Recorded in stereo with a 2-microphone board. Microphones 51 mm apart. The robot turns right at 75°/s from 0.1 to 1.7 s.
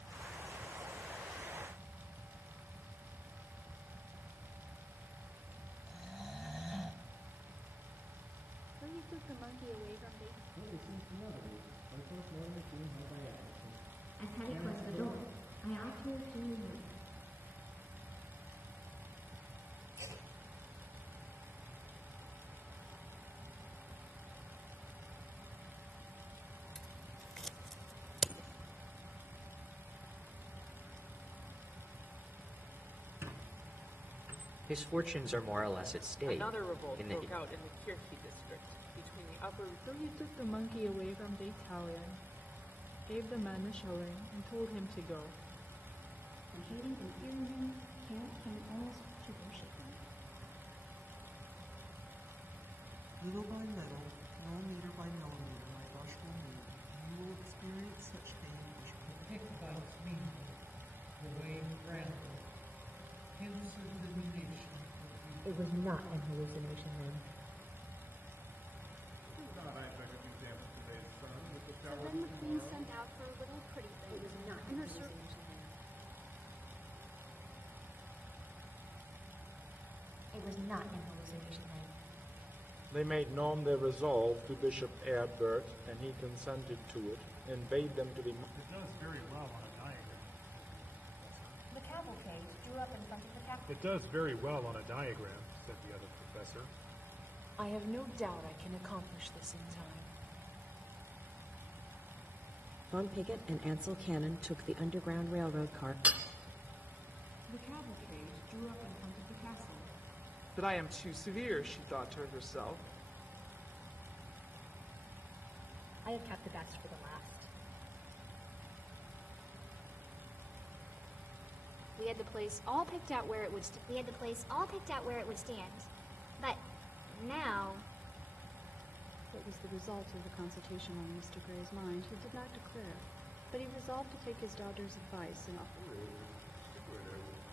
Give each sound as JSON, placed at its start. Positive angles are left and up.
{"t": 5.9, "sound": "snoring", "side_deg": -5, "distance_m": 1.5}
{"t": 8.8, "sound": "a woman speaking", "side_deg": -15, "distance_m": 1.1}
{"t": 10.6, "sound": "a man speaking", "side_deg": -20, "distance_m": 5.0}
{"t": 14.2, "sound": "a woman speaking", "side_deg": 10, "distance_m": 5.0}
{"t": 20.0, "sound": "tape being pulled", "side_deg": -70, "distance_m": 2.5}
{"t": 26.8, "sound": "scissors", "side_deg": 5, "distance_m": 1.5}
{"t": 33.2, "sound": "a squeak", "side_deg": -55, "distance_m": 3.0}
{"t": 34.7, "sound": "a man speaking", "side_deg": -15, "distance_m": 1.1}
{"t": 36.3, "sound": "a woman speaking", "side_deg": 30, "distance_m": 1.1}
{"t": 39.9, "sound": "a woman speaking", "side_deg": 20, "distance_m": 0.9}
{"t": 46.5, "sound": "a woman speaking", "side_deg": 5, "distance_m": 8.0}
{"t": 53.2, "sound": "a woman speaking", "side_deg": -60, "distance_m": 3.0}
{"t": 59.1, "sound": "a man speaking", "side_deg": -35, "distance_m": 6.0}
{"t": 65.5, "sound": "a woman speaking", "side_deg": -40, "distance_m": 1.5}
{"t": 69.4, "sound": "a man speaking", "side_deg": -45, "distance_m": 5.5}
{"t": 71.8, "sound": "a woman speaking", "side_deg": -35, "distance_m": 0.9}
{"t": 74.1, "sound": "a woman speaking", "side_deg": -45, "distance_m": 5.0}
{"t": 80.3, "sound": "a woman speaking", "side_deg": -25, "distance_m": 3.5}
{"t": 82.9, "sound": "a man speaking", "side_deg": -20, "distance_m": 0.9}
{"t": 88.5, "sound": "a man speaking", "side_deg": -45, "distance_m": 3.5}
{"t": 91.7, "sound": "a woman speaking", "side_deg": 45, "distance_m": 2.5}
{"t": 93.7, "sound": "a man speaking", "side_deg": -40, "distance_m": 1.0}
{"t": 97.6, "sound": "a woman speaking", "side_deg": -10, "distance_m": 1.2}
{"t": 102.9, "sound": "a woman speaking", "side_deg": -20, "distance_m": 0.9}
{"t": 106.0, "sound": "hammering", "side_deg": -25, "distance_m": 2.5}
{"t": 107.5, "sound": "a woman speaking", "side_deg": 15, "distance_m": 4.0}
{"t": 110.6, "sound": "a woman speaking", "side_deg": 10, "distance_m": 0.9}
{"t": 116.0, "sound": "a woman speaking", "side_deg": -35, "distance_m": 1.8}
{"t": 122.0, "sound": "a woman speaking", "side_deg": -15, "distance_m": 0.8}
{"t": 123.9, "sound": "a woman speaking", "side_deg": -10, "distance_m": 1.0}
{"t": 129.3, "sound": "a woman speaking", "side_deg": 20, "distance_m": 0.9}
{"t": 135.8, "sound": "a man speaking", "side_deg": 20, "distance_m": 6.5}